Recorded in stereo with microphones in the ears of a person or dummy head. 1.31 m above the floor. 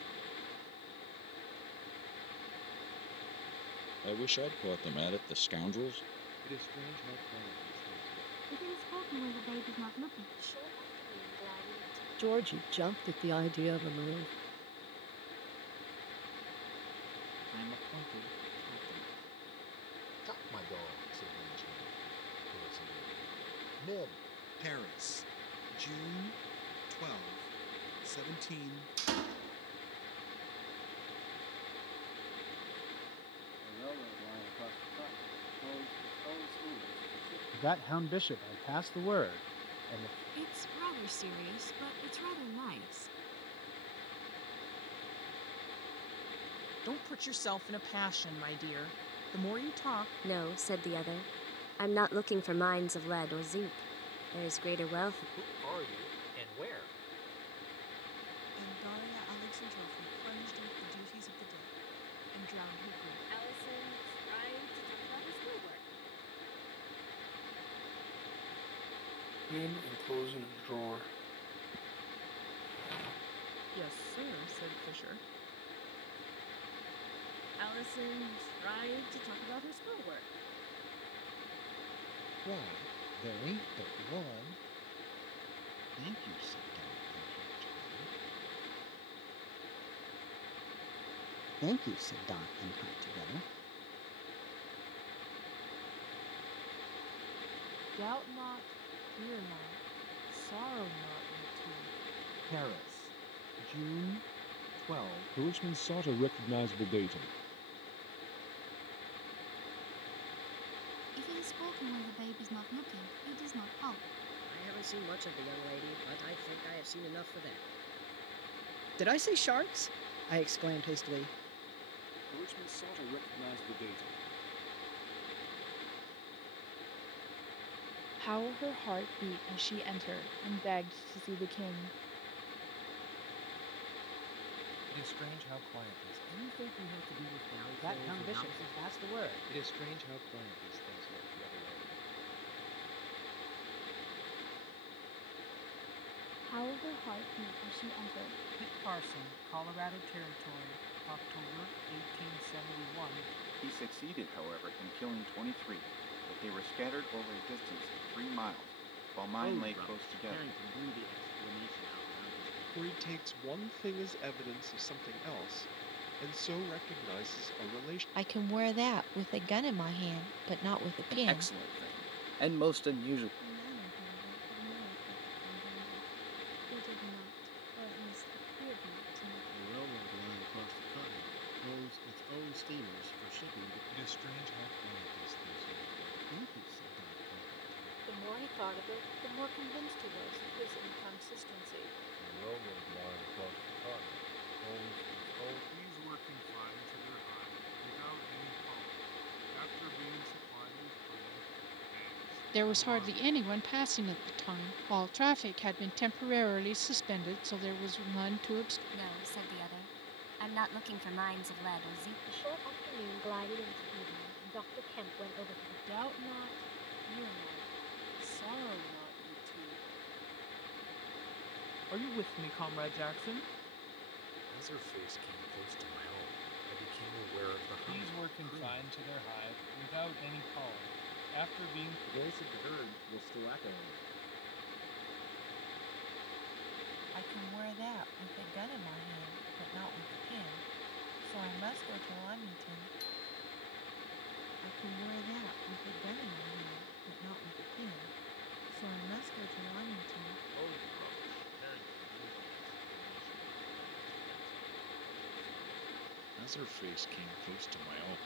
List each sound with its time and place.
4.0 s a man speaking: 30° left (ahead or behind)
6.4 s a man speaking: 15° right (ahead or behind)
8.5 s a woman speaking: 15° right (ahead or behind)
10.4 s a woman speaking: 20° right (ahead or behind)
12.2 s a woman speaking: 30° right (ahead or behind)
17.5 s a man speaking: 65° right (ahead or behind)
20.2 s a man speaking: 25° left (ahead or behind)
24.6 s a man speaking: 55° left (ahead or behind)
29.0 s a door slam: 80° right
33.6 s a man speaking: 20° left (ahead or behind)
37.5 s a man speaking: 20° left (ahead or behind)
40.4 s a woman speaking: 90° right
46.9 s a woman speaking: 15° left (ahead or behind)
50.2 s a woman speaking: 10° left (ahead or behind)
55.4 s a man speaking: 5° left (ahead or behind)
58.6 s a woman speaking: 75° left (ahead or behind)
63.3 s a woman speaking: 45° left (ahead or behind)
69.5 s a drawer: 5° left (ahead or behind)
73.8 s a woman speaking: 70° right (ahead or behind)
77.6 s a woman speaking: 75° right (ahead or behind)
82.5 s a man speaking: 30° left (ahead or behind)
86.0 s a man speaking: 40° right (ahead or behind)
91.6 s a man speaking: 15° left (ahead or behind)
98.0 s a woman speaking: 25° right (ahead or behind)
102.5 s a man speaking: 35° right (ahead or behind)
105.4 s a man speaking: 25° left (ahead or behind)
111.2 s a woman speaking: 75° right (ahead or behind)
114.5 s a man speaking: 55° right (ahead or behind)
119.0 s a man speaking: 45° right (ahead or behind)
122.3 s a man speaking: 40° left (ahead or behind)
128.2 s a woman speaking: centre (ahead or behind)
134.9 s a man speaking: 35° right (ahead or behind)
136.3 s a man speaking: 25° right (ahead or behind)
137.7 s a man speaking: 20° right (ahead or behind)
139.5 s a man speaking: 5° right (ahead or behind)
146.5 s a woman speaking: 20° left (ahead or behind)
148.6 s a woman speaking: 15° right (ahead or behind)
153.6 s a man speaking: 5° right (ahead or behind)
159.4 s a man speaking: 55° right (ahead or behind)
162.8 s a man speaking: centre (ahead or behind)
168.2 s a woman speaking: 35° right (ahead or behind)
171.1 s a man speaking: 30° right (ahead or behind)
173.4 s a woman speaking: 55° right (ahead or behind)
179.5 s a man speaking: 60° right (ahead or behind)
183.9 s a man speaking: 55° left (ahead or behind)
186.3 s a man speaking: 85° right
188.1 s a woman speaking: 30° right (ahead or behind)
192.2 s a man speaking: 10° right (ahead or behind)
195.7 s a man speaking: 60° right (ahead or behind)
202.5 s a woman speaking: 30° right (ahead or behind)
208.9 s a woman speaking: 80° right
212.3 s a woman speaking: 5° right (ahead or behind)
215.9 s a woman speaking: 35° right (ahead or behind)
221.9 s a woman speaking: 10° left (ahead or behind)
224.5 s a man speaking: 65° right (ahead or behind)
227.9 s a man speaking: 25° left (ahead or behind)
232.1 s a man speaking: 60° left (ahead or behind)
237.1 s a woman speaking: 35° right (ahead or behind)
243.0 s a bicycle bell: 45° left (ahead or behind)
244.6 s a woman speaking: 50° left (ahead or behind)
250.6 s a man speaking: 75° left (ahead or behind)
256.4 s a man speaking: 55° right (ahead or behind)